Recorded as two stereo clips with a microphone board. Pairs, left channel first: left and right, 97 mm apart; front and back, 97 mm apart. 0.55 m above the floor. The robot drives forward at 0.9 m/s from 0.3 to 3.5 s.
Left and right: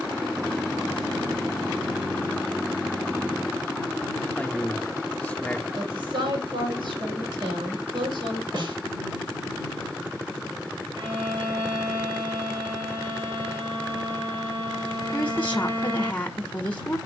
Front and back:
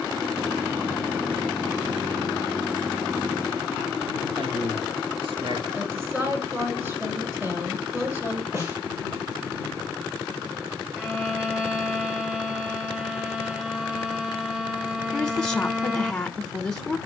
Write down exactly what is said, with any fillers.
But the sound points from the town goes on past. Here's the shop for the hat and for this work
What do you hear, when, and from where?
4.2 s a man speaking: 165° left, 2.5 m
5.8 s a woman speaking: 115° right, 5.5 m
8.5 s a snare drum: 120° right, 6 m
11.0 s a violin: 105° right, 1.8 m
15.1 s a woman speaking: 65° left, 1.0 m